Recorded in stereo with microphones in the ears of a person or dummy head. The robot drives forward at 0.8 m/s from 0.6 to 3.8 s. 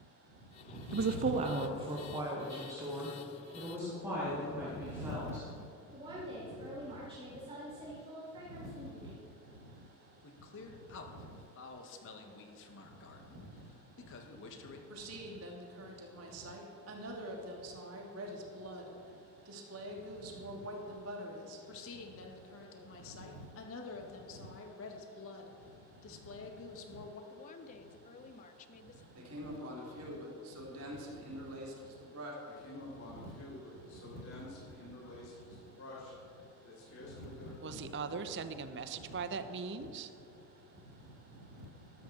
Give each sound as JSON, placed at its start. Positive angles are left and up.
{"t": 0.9, "sound": "a woman speaking", "side_deg": -60, "distance_m": 0.5}
{"t": 5.9, "sound": "a woman speaking", "side_deg": -25, "distance_m": 2.5}
{"t": 10.2, "sound": "a man speaking", "side_deg": 65, "distance_m": 2.0}
{"t": 14.9, "sound": "a woman speaking", "side_deg": -80, "distance_m": 2.5}
{"t": 21.7, "sound": "a woman speaking", "side_deg": 75, "distance_m": 2.0}
{"t": 27.3, "sound": "a woman speaking", "side_deg": 40, "distance_m": 1.0}
{"t": 29.1, "sound": "a man speaking", "side_deg": -85, "distance_m": 3.5}
{"t": 32.5, "sound": "a man speaking", "side_deg": 80, "distance_m": 5.5}
{"t": 37.6, "sound": "a woman speaking", "side_deg": -65, "distance_m": 0.9}